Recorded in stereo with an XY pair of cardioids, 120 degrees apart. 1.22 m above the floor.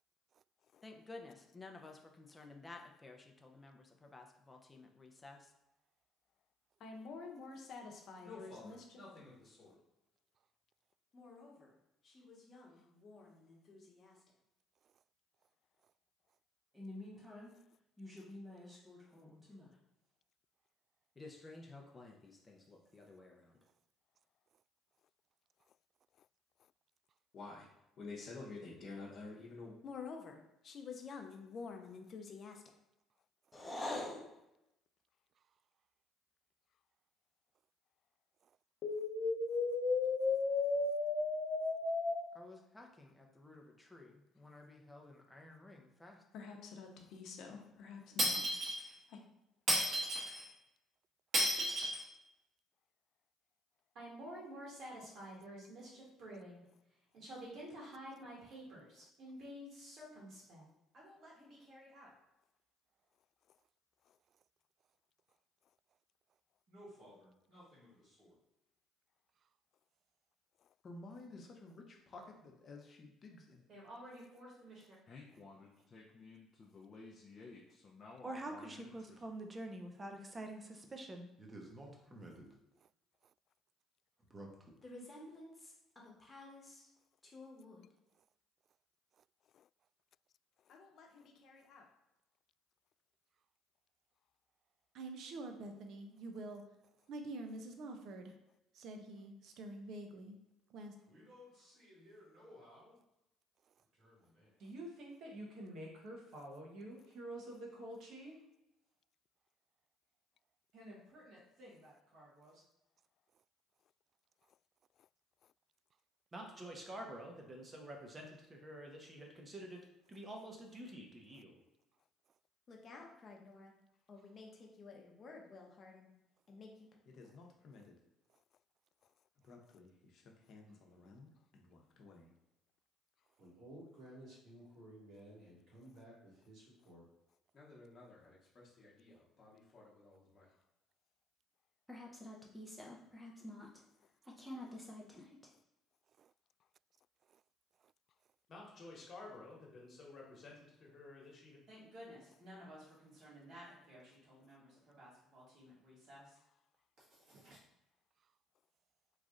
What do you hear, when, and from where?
0.8 s a woman speaking: 15° left, 0.5 m
6.8 s a woman speaking: 55° left, 0.8 m
8.2 s a man speaking: 35° left, 1.3 m
11.1 s a woman speaking: 35° left, 1.1 m
16.7 s a woman speaking: 15° right, 1.3 m
21.1 s a man speaking: 15° left, 0.5 m
27.3 s a man speaking: 45° left, 0.8 m
29.8 s a woman speaking: 35° left, 0.5 m
33.5 s a whoosh: 10° left, 0.8 m
38.8 s an explosion: 55° left, 0.7 m
42.3 s a man speaking: 5° left, 0.6 m
46.3 s a woman speaking: 65° left, 0.7 m
48.2 s breaking glass: 45° right, 1.1 m
54.0 s a woman speaking: 60° right, 1.7 m
60.9 s a woman speaking: 40° right, 1.5 m
66.7 s a man speaking: 55° right, 1.8 m
70.8 s a man speaking: 35° left, 0.7 m
73.7 s a woman speaking: 55° right, 1.7 m
75.1 s a man speaking: 30° left, 0.6 m
78.2 s a woman speaking: 25° right, 0.5 m
81.4 s a man speaking: 25° right, 0.9 m
84.8 s a woman speaking: 10° left, 1.1 m
90.7 s a woman speaking: 55° left, 0.8 m
95.0 s a woman speaking: 65° right, 0.5 m
101.0 s a man speaking: 65° right, 2.0 m
104.6 s a woman speaking: 65° right, 1.0 m
110.7 s a woman speaking: 65° right, 1.1 m
116.3 s a man speaking: 30° right, 0.8 m
122.7 s a woman speaking: 35° left, 0.8 m
127.0 s a man speaking: 55° left, 0.8 m
133.4 s a man speaking: 65° right, 1.7 m
137.5 s a man speaking: 30° left, 1.0 m
141.9 s a woman speaking: 5° right, 0.6 m
148.5 s a man speaking: 35° left, 1.3 m
151.7 s a woman speaking: 50° right, 1.8 m
157.0 s writing: 65° right, 1.3 m